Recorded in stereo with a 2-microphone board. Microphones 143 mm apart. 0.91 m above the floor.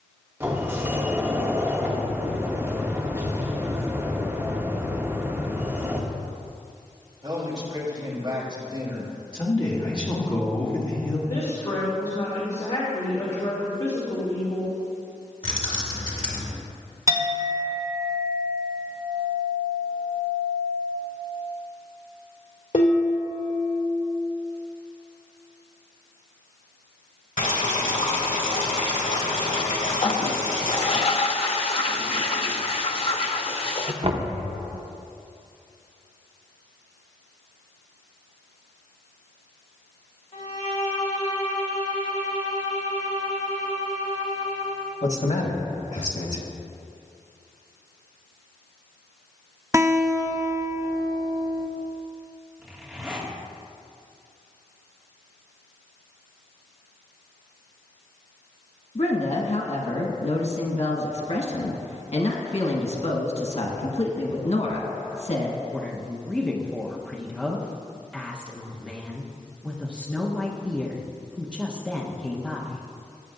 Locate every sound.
0.4 s a sliding door: 15° right (ahead or behind), 1.1 m
7.2 s a man speaking: 35° right (ahead or behind), 3 m
9.3 s a man speaking: 35° left (ahead or behind), 2 m
11.3 s a woman speaking: 60° left (ahead or behind), 2.5 m
15.4 s keys jangling: 70° left (ahead or behind), 1.7 m
17.1 s a clink: 20° right (ahead or behind), 1.8 m
22.7 s dishes clattering: 80° left, 2.5 m
27.4 s boiling: 75° left (ahead or behind), 1.7 m
30.0 s a toilet flushing: 45° left (ahead or behind), 0.5 m
34.0 s knocking: 45° right (ahead or behind), 0.8 m
40.3 s a violin: 80° left, 2.5 m
45.0 s a man speaking: 65° left (ahead or behind), 1.5 m
49.7 s a guitar: 20° right (ahead or behind), 0.7 m
52.6 s a zipper: 5° right (ahead or behind), 2.0 m
59.0 s a woman speaking: 50° left (ahead or behind), 1.5 m
65.7 s a woman speaking: 10° left (ahead or behind), 0.9 m